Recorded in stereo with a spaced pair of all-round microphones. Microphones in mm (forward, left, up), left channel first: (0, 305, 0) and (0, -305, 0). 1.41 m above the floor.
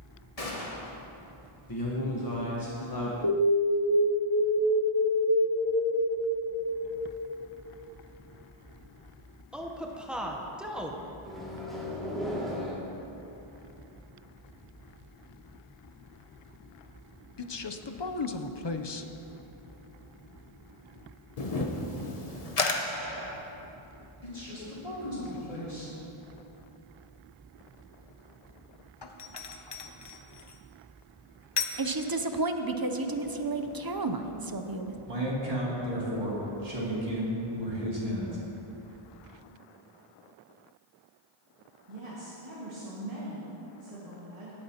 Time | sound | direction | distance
0.4 | a gunshot | 70° left (ahead or behind) | 1.6 m
1.7 | a man speaking | 35° left (ahead or behind) | 1.1 m
3.2 | an alarm | 45° right (ahead or behind) | 3 m
9.5 | a woman speaking | centre (ahead or behind) | 0.8 m
11.2 | a microwave | centre (ahead or behind) | 2 m
17.4 | a man speaking | 45° left (ahead or behind) | 0.6 m
21.4 | a camera shutter | 75° left (ahead or behind) | 1.1 m
24.2 | a man speaking | 80° left | 3 m
29.0 | a doorbell | 40° left (ahead or behind) | 0.7 m
31.8 | a woman speaking | 40° right (ahead or behind) | 0.6 m
35.1 | a man speaking | 80° right | 2.5 m
41.9 | a woman speaking | 80° right | 1.9 m